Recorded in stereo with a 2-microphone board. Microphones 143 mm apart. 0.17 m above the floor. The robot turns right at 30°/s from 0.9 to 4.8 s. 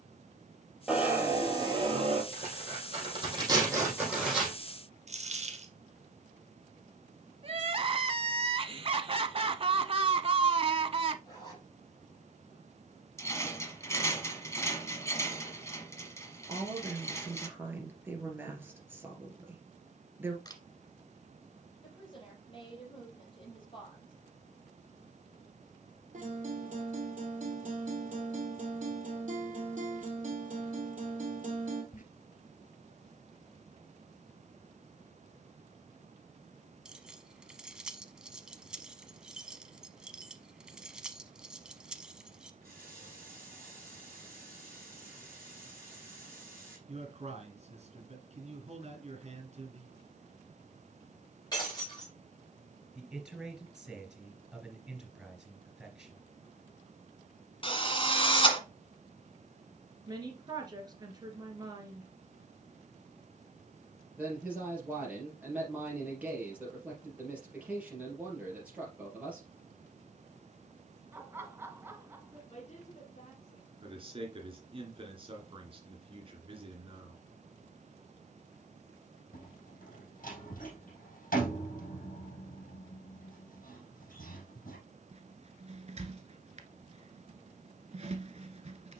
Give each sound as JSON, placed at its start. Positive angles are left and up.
{"t": 0.9, "sound": "a zipper", "azimuth_deg": -170, "distance_m": 1.7}
{"t": 2.3, "sound": "tearing paper", "side_deg": -60, "distance_m": 5.0}
{"t": 5.1, "sound": "a dropped coin", "side_deg": -55, "distance_m": 1.3}
{"t": 7.4, "sound": "crying", "side_deg": -40, "distance_m": 0.6}
{"t": 11.2, "sound": "a zipper", "side_deg": 25, "distance_m": 5.0}
{"t": 13.2, "sound": "a rattle", "side_deg": 20, "distance_m": 1.4}
{"t": 16.5, "sound": "a woman speaking", "side_deg": -15, "distance_m": 2.5}
{"t": 20.4, "sound": "a camera shutter", "side_deg": 30, "distance_m": 1.1}
{"t": 21.8, "sound": "a woman speaking", "side_deg": 40, "distance_m": 4.5}
{"t": 26.1, "sound": "a guitar", "side_deg": -60, "distance_m": 2.0}
{"t": 31.9, "sound": "a squeak", "side_deg": 65, "distance_m": 0.8}
{"t": 36.9, "sound": "keys jangling", "side_deg": -5, "distance_m": 0.8}
{"t": 42.6, "sound": "a running tap", "side_deg": 15, "distance_m": 4.5}
{"t": 46.9, "sound": "a man speaking", "side_deg": -50, "distance_m": 2.0}
{"t": 51.5, "sound": "breaking glass", "side_deg": 30, "distance_m": 4.0}
{"t": 53.0, "sound": "a man speaking", "side_deg": -5, "distance_m": 2.5}
{"t": 57.6, "sound": "a drill", "side_deg": 35, "distance_m": 1.7}
{"t": 60.1, "sound": "a woman speaking", "side_deg": -30, "distance_m": 2.0}
{"t": 64.2, "sound": "a man speaking", "side_deg": -10, "distance_m": 3.5}
{"t": 71.1, "sound": "laughter", "side_deg": -15, "distance_m": 1.6}
{"t": 72.5, "sound": "a woman speaking", "side_deg": 50, "distance_m": 2.0}
{"t": 73.8, "sound": "a man speaking", "side_deg": -40, "distance_m": 2.5}
{"t": 79.3, "sound": "a door slam", "side_deg": 75, "distance_m": 4.5}
{"t": 85.1, "sound": "a squeak", "side_deg": -50, "distance_m": 1.1}